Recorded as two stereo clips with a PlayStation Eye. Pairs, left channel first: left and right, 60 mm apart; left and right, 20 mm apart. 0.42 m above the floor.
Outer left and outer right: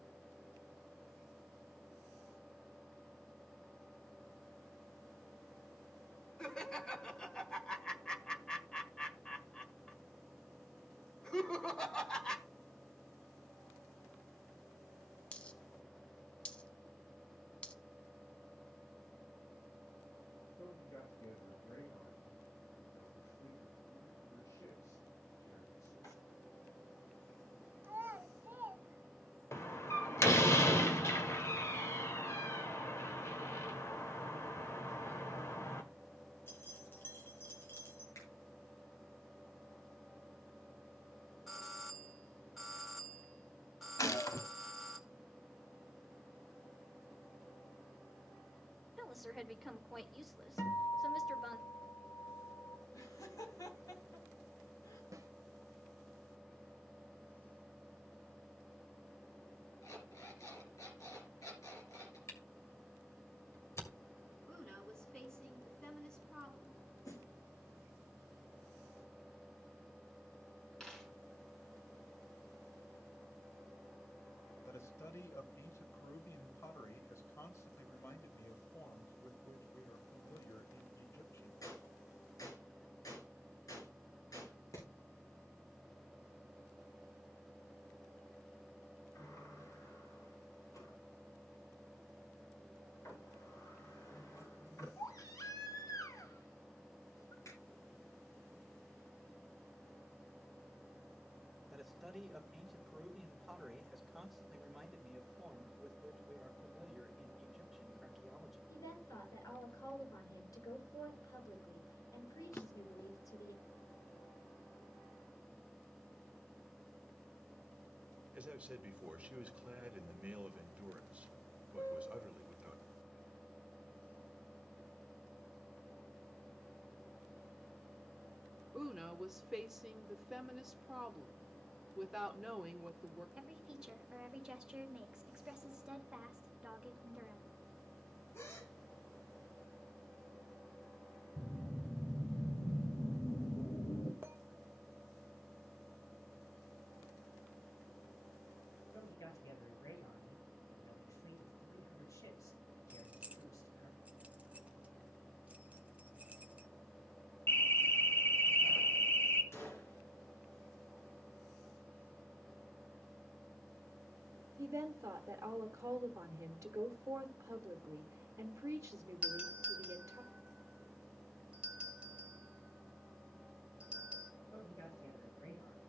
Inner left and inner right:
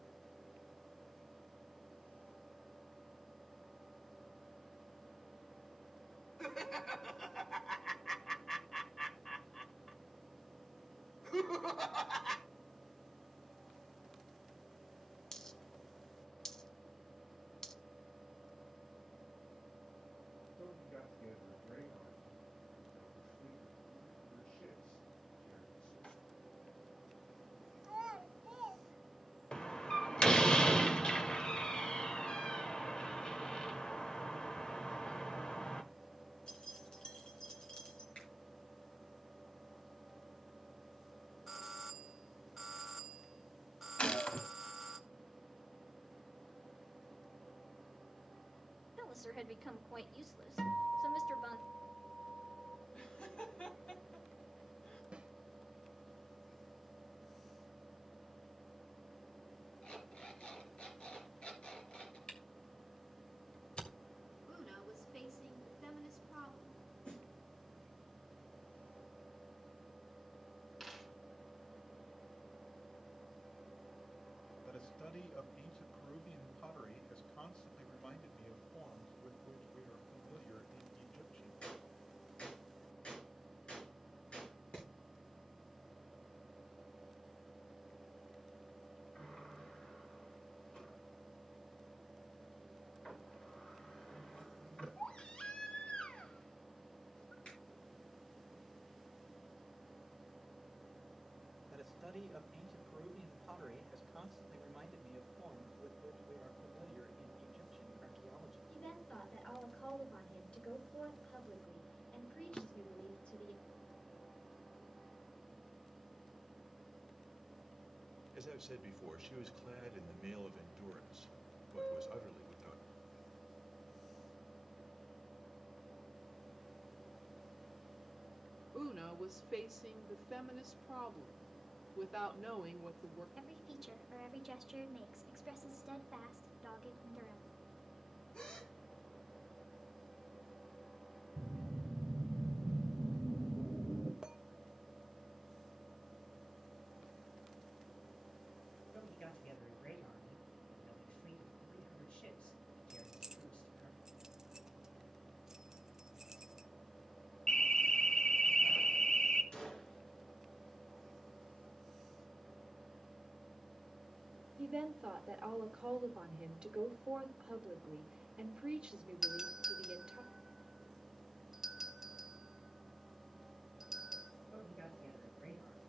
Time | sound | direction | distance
6.4 | laughter | 15° left (ahead or behind) | 1.6 m
15.3 | a dropped coin | 20° left (ahead or behind) | 0.9 m
20.6 | a man speaking | 80° left | 6 m
26.0 | a drawer | 75° left (ahead or behind) | 3.5 m
27.8 | a child speaking | 30° right (ahead or behind) | 1.9 m
29.5 | a door slam | 50° left (ahead or behind) | 1.3 m
36.5 | keys jangling | 40° left (ahead or behind) | 3 m
38.1 | a finger snap | 65° left (ahead or behind) | 7 m
41.5 | a doorbell | centre (ahead or behind) | 2 m
44.0 | a gunshot | 70° left (ahead or behind) | 0.9 m
49.0 | a woman speaking | centre (ahead or behind) | 1.2 m
50.6 | a guitar | 65° left (ahead or behind) | 2 m
52.9 | laughter | 70° left (ahead or behind) | 2.5 m
55.1 | a snare drum | 65° right (ahead or behind) | 1.2 m
59.8 | an alarm clock | 65° left (ahead or behind) | 3.5 m
62.3 | a camera shutter | 50° left (ahead or behind) | 2 m
64.5 | a woman speaking | 10° left (ahead or behind) | 4 m
67.0 | a snare drum | 80° left | 9 m
70.8 | a dropped coin | 10° left (ahead or behind) | 3.5 m
74.7 | a man speaking | 55° left (ahead or behind) | 1.7 m
81.6 | a gunshot | 80° left | 8 m
84.7 | hammering | 75° left (ahead or behind) | 7.5 m
89.2 | a sliding door | 65° left (ahead or behind) | 7.5 m
95.0 | a baby crying | 75° left (ahead or behind) | 1.5 m
97.5 | a finger snap | 65° left (ahead or behind) | 9.5 m
101.7 | a man speaking | centre (ahead or behind) | 1.6 m
108.7 | a woman speaking | 80° left | 5 m
112.5 | a drawer | 30° left (ahead or behind) | 0.7 m
118.3 | a man speaking | 20° right (ahead or behind) | 1.1 m
121.8 | a piano | 80° left | 5 m
128.7 | a woman speaking | 5° right (ahead or behind) | 0.7 m
133.4 | a woman speaking | 15° right (ahead or behind) | 1.7 m
138.3 | a gasp | 45° left (ahead or behind) | 1.8 m
141.4 | a whoosh | 55° left (ahead or behind) | 1.4 m
144.2 | a clink | 40° right (ahead or behind) | 0.8 m
148.9 | a man speaking | 70° left (ahead or behind) | 7.5 m
152.9 | keys jangling | 25° right (ahead or behind) | 0.5 m
157.5 | an alarm | 45° left (ahead or behind) | 1.4 m
159.5 | a gunshot | 45° left (ahead or behind) | 3 m
164.6 | a woman speaking | 45° right (ahead or behind) | 1.3 m
169.2 | a doorbell | 20° right (ahead or behind) | 1.6 m
174.5 | a man speaking | 70° left (ahead or behind) | 5 m